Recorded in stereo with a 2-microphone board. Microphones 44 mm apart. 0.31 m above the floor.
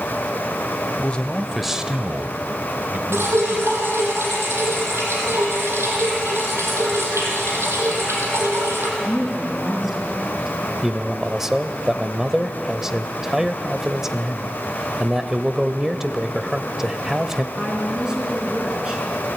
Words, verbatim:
was an office stall. You know also that my mother has entire confidence in him, and that it will go near to break her heart to have him.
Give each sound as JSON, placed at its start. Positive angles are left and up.
{"t": 1.0, "sound": "a man speaking", "side_deg": 35, "distance_m": 1.0}
{"t": 3.1, "sound": "dripping", "side_deg": -85, "distance_m": 4.5}
{"t": 9.0, "sound": "a woman speaking", "side_deg": -10, "distance_m": 5.5}
{"t": 10.8, "sound": "a man speaking", "side_deg": -10, "distance_m": 0.9}
{"t": 17.6, "sound": "a woman speaking", "side_deg": -15, "distance_m": 4.5}